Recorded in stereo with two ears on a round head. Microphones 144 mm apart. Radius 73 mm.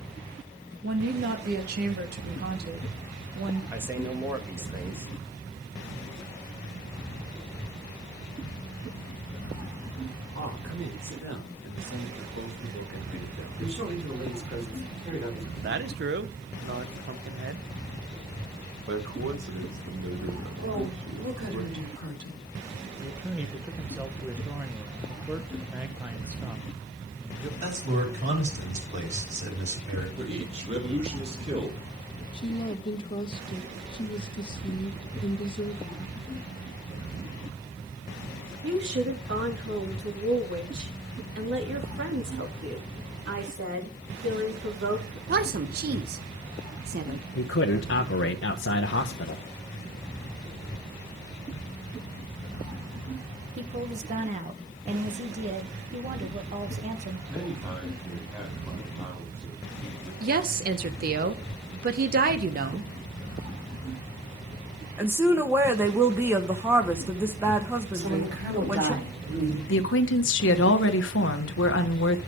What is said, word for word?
One need not be a chamber to be haunted. One... I say no more of these things. Oh, come in, sit down. And the same for both people can read it down. You're showing the lady's presence. Here it is. That is true. Thought Pumpkinhead. By coincidence, from the room. Oh, what kind of a cartoon? Cooney took himself to a drawing room. The clerk and the magpie and stuff. That's Lord Constance's place, said Miss Merrick. For each revolution is killed. She loved and trusted. She was deceived and deserving. You should have gone home to Woolwich and let your friends help you, I said, feeling provoked. Buy some cheese, said he. We couldn't operate outside a hospital. He pulled his gun out, and as he did, he wondered what Olive's answer. Many times we had one of Yes, answered Theo, but he died, you know. And soon aware they will be of the harvest of this bad husbandry. When she... The acquaintance she had already formed were unworthy.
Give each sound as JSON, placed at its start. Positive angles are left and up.
{"t": 0.8, "sound": "a woman speaking", "side_deg": -65, "distance_m": 1.7}
{"t": 3.7, "sound": "a man speaking", "side_deg": -15, "distance_m": 1.5}
{"t": 10.3, "sound": "a man speaking", "side_deg": -85, "distance_m": 2.5}
{"t": 13.6, "sound": "a man speaking", "side_deg": -35, "distance_m": 4.5}
{"t": 15.6, "sound": "a man speaking", "side_deg": -60, "distance_m": 0.7}
{"t": 18.9, "sound": "a man speaking", "side_deg": -75, "distance_m": 1.7}
{"t": 20.6, "sound": "a woman speaking", "side_deg": -80, "distance_m": 4.0}
{"t": 23.0, "sound": "a man speaking", "side_deg": -10, "distance_m": 1.1}
{"t": 27.6, "sound": "a man speaking", "side_deg": -45, "distance_m": 4.0}
{"t": 30.2, "sound": "a man speaking", "side_deg": -35, "distance_m": 2.5}
{"t": 32.3, "sound": "a woman speaking", "side_deg": 30, "distance_m": 1.1}
{"t": 38.6, "sound": "a woman speaking", "side_deg": -80, "distance_m": 3.0}
{"t": 45.3, "sound": "a woman speaking", "side_deg": -55, "distance_m": 0.8}
{"t": 47.4, "sound": "a man speaking", "side_deg": 70, "distance_m": 0.8}
{"t": 53.6, "sound": "a woman speaking", "side_deg": -45, "distance_m": 1.5}
{"t": 57.3, "sound": "a man speaking", "side_deg": -15, "distance_m": 3.5}
{"t": 60.2, "sound": "a woman speaking", "side_deg": -60, "distance_m": 1.3}
{"t": 65.0, "sound": "a woman speaking", "side_deg": -15, "distance_m": 1.1}
{"t": 67.9, "sound": "a woman speaking", "side_deg": -60, "distance_m": 6.5}
{"t": 69.7, "sound": "a woman speaking", "side_deg": 85, "distance_m": 1.1}